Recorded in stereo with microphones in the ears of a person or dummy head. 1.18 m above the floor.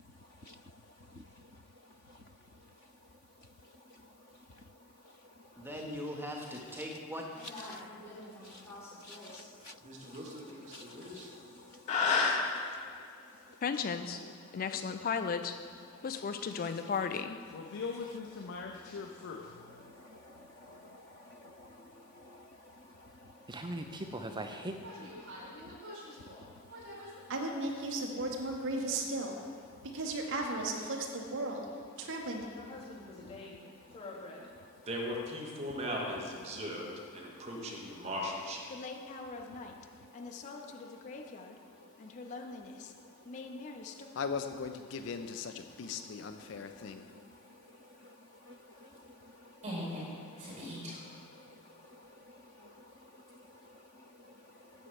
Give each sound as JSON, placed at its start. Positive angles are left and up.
{"t": 5.6, "sound": "a man speaking", "side_deg": -10, "distance_m": 1.5}
{"t": 7.3, "sound": "a woman speaking", "side_deg": 15, "distance_m": 3.5}
{"t": 9.8, "sound": "a man speaking", "side_deg": -40, "distance_m": 2.0}
{"t": 11.9, "sound": "breathing", "side_deg": 40, "distance_m": 1.9}
{"t": 13.6, "sound": "a woman speaking", "side_deg": 45, "distance_m": 0.6}
{"t": 17.5, "sound": "a man speaking", "side_deg": 85, "distance_m": 0.9}
{"t": 23.5, "sound": "a man speaking", "side_deg": -20, "distance_m": 0.6}
{"t": 24.8, "sound": "a woman speaking", "side_deg": -80, "distance_m": 4.0}
{"t": 27.3, "sound": "a woman speaking", "side_deg": -70, "distance_m": 1.7}
{"t": 32.6, "sound": "a woman speaking", "side_deg": 40, "distance_m": 2.5}
{"t": 34.9, "sound": "a man speaking", "side_deg": -40, "distance_m": 1.7}
{"t": 38.7, "sound": "a woman speaking", "side_deg": 45, "distance_m": 1.3}
{"t": 44.1, "sound": "a man speaking", "side_deg": 70, "distance_m": 0.8}
{"t": 49.6, "sound": "a woman speaking", "side_deg": -40, "distance_m": 4.0}